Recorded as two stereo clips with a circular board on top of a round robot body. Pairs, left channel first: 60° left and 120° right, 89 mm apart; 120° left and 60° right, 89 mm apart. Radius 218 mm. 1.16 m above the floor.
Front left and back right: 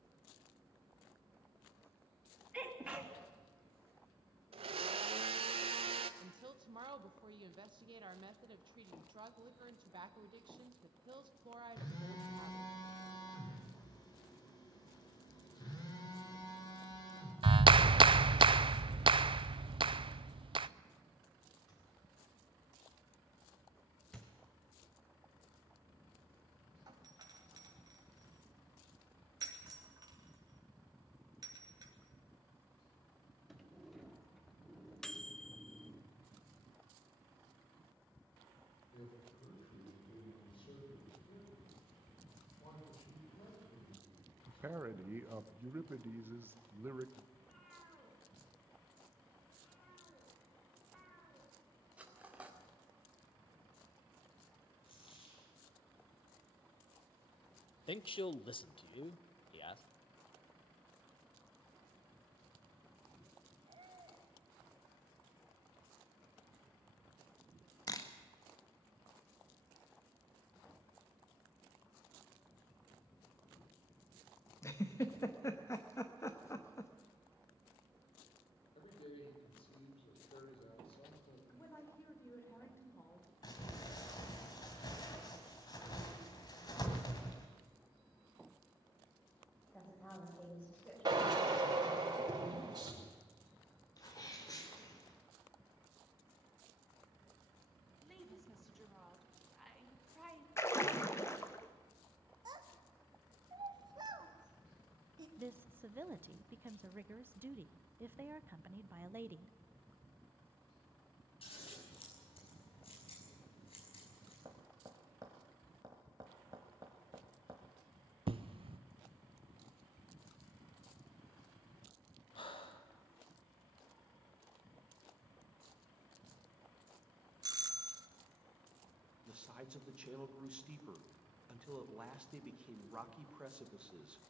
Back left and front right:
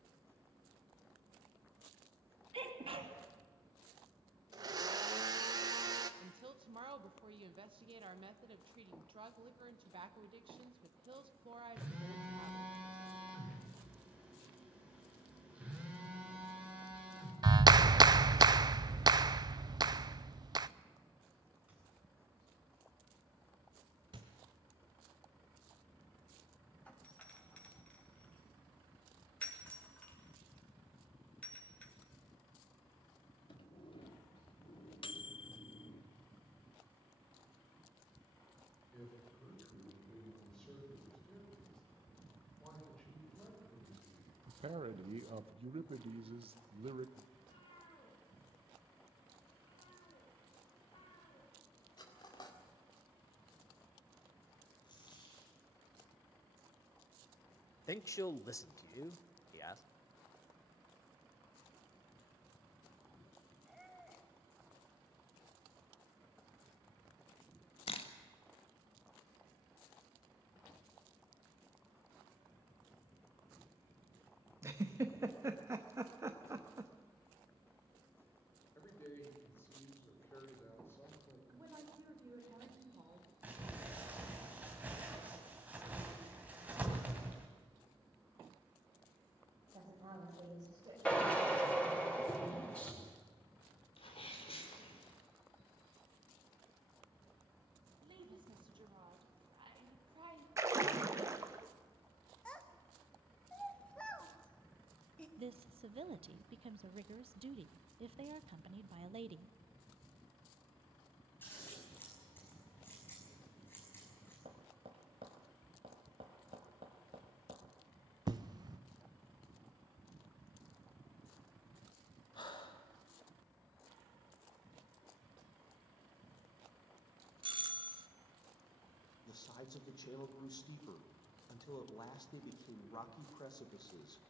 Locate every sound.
2.5 s a sneeze: 40° right, 4.5 m
4.5 s a blender: 110° right, 0.9 m
6.2 s a woman speaking: 85° right, 1.0 m
11.8 s a phone buzzing: 15° left, 4.5 m
17.4 s a clap: 100° right, 0.7 m
21.7 s a squeak: 15° left, 8.5 m
24.1 s a squeak: 25° right, 1.3 m
26.9 s a doorbell: 165° right, 3.5 m
33.5 s a sliding door: 150° left, 1.8 m
35.0 s a microwave: 145° left, 0.7 m
38.9 s a man speaking: 35° left, 7.5 m
44.5 s a man speaking: 55° right, 1.1 m
47.4 s a cat meowing: 145° left, 5 m
52.0 s cutlery clinking: 165° left, 2 m
54.8 s a dropped coin: 80° left, 8.5 m
57.9 s a man speaking: 65° left, 0.7 m
63.6 s a squeak: 155° right, 6.5 m
67.9 s a camera shutter: 110° left, 1.8 m
74.6 s a giggle: straight ahead, 1.0 m
78.8 s a man speaking: 55° left, 5 m
81.5 s a woman speaking: 5° right, 4 m
83.4 s crumpling: 15° left, 2.5 m
89.7 s a woman speaking: 15° right, 6.5 m
91.0 s a drill: 165° right, 5 m
94.0 s a sneeze: 110° left, 6 m
98.0 s a woman speaking: 30° right, 3 m
100.6 s a splash: straight ahead, 1.4 m
102.5 s a child speaking: 160° right, 2 m
105.4 s a woman speaking: 55° right, 0.6 m
111.4 s scissors: 50° left, 6.5 m
114.5 s tapping: 65° right, 1.1 m
118.3 s an explosion: 105° right, 0.9 m
122.3 s breathing: 85° left, 2 m
127.4 s a doorbell: 80° right, 1.4 m
129.3 s a man speaking: 160° left, 1.9 m